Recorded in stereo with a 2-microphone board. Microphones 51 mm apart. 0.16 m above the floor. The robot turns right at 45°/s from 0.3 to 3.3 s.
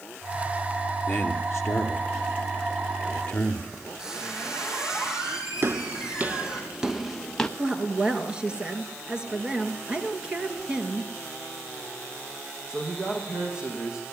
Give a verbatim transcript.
Then, startled, I turned. Well, well, she said. As for them, I don't care a pin. So he got a pair of scissors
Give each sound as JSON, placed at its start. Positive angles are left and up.
{"t": 1.1, "sound": "a man speaking", "side_deg": 45, "distance_m": 3.0}
{"t": 3.7, "sound": "a squeak", "side_deg": -10, "distance_m": 5.0}
{"t": 5.6, "sound": "footsteps", "side_deg": -50, "distance_m": 1.4}
{"t": 7.6, "sound": "a woman speaking", "side_deg": -15, "distance_m": 2.5}
{"t": 12.7, "sound": "a man speaking", "side_deg": -15, "distance_m": 8.5}